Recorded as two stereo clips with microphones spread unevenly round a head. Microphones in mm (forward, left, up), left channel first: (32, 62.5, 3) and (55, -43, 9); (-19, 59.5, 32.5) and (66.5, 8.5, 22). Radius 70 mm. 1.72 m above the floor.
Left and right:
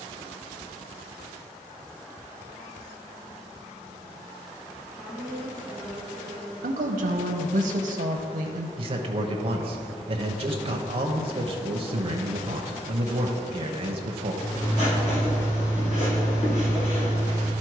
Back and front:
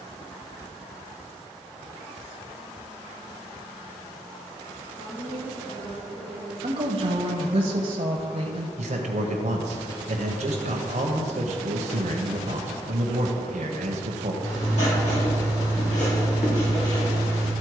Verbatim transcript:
Uncle John whistled softly. He set to work at once, and had just got all his vegetables simmering in the pot when the dwarf appeared at his patrol.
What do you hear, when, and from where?
5.0 s a woman speaking: straight behind, 2.5 m; by 6.5 s 175° left, 4.5 m
6.6 s a woman speaking: 80° right, 0.7 m
8.8 s a man speaking: 60° right, 0.8 m
14.4 s writing: 150° left, 2.5 m